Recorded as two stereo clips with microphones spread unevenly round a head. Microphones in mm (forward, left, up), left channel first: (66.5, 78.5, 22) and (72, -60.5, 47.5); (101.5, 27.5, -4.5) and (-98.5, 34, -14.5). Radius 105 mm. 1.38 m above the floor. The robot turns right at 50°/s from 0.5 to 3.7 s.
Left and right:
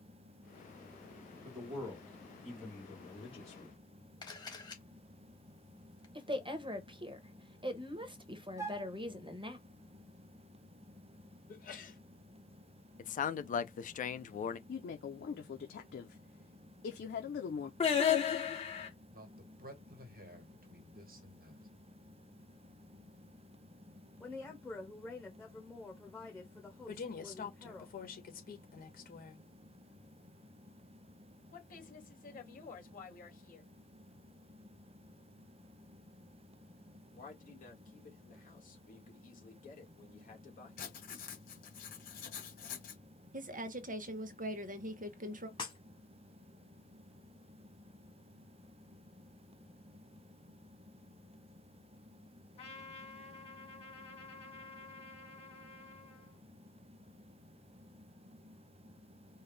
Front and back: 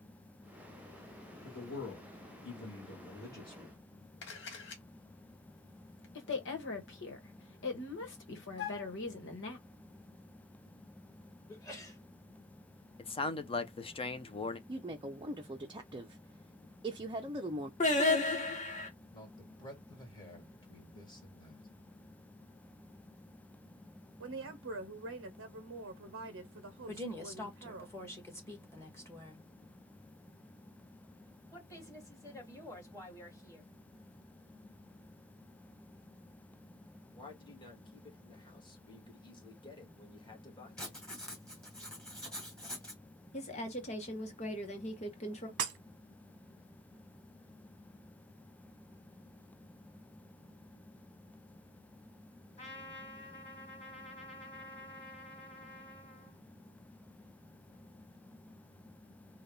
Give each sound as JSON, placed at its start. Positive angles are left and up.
{"t": 1.4, "sound": "a man speaking", "azimuth_deg": -55, "distance_m": 1.5}
{"t": 4.2, "sound": "a camera shutter", "azimuth_deg": 30, "distance_m": 1.7}
{"t": 6.2, "sound": "a woman speaking", "azimuth_deg": -35, "distance_m": 1.1}
{"t": 8.6, "sound": "a flute", "azimuth_deg": -25, "distance_m": 1.0}
{"t": 11.5, "sound": "a sneeze", "azimuth_deg": 75, "distance_m": 1.8}
{"t": 13.0, "sound": "a man speaking", "azimuth_deg": 65, "distance_m": 0.7}
{"t": 14.7, "sound": "a woman speaking", "azimuth_deg": 110, "distance_m": 0.6}
{"t": 17.8, "sound": "singing", "azimuth_deg": 45, "distance_m": 1.5}
{"t": 19.1, "sound": "a man speaking", "azimuth_deg": -75, "distance_m": 1.6}
{"t": 24.2, "sound": "a woman speaking", "azimuth_deg": 170, "distance_m": 0.7}
{"t": 26.9, "sound": "a woman speaking", "azimuth_deg": 75, "distance_m": 1.7}
{"t": 31.5, "sound": "a woman speaking", "azimuth_deg": 75, "distance_m": 2.5}
{"t": 37.1, "sound": "a man speaking", "azimuth_deg": 65, "distance_m": 1.8}
{"t": 40.8, "sound": "writing", "azimuth_deg": 85, "distance_m": 2.0}
{"t": 43.3, "sound": "a woman speaking", "azimuth_deg": -65, "distance_m": 0.9}
{"t": 45.6, "sound": "breaking glass", "azimuth_deg": 165, "distance_m": 0.9}
{"t": 52.6, "sound": "a trumpet", "azimuth_deg": 45, "distance_m": 2.0}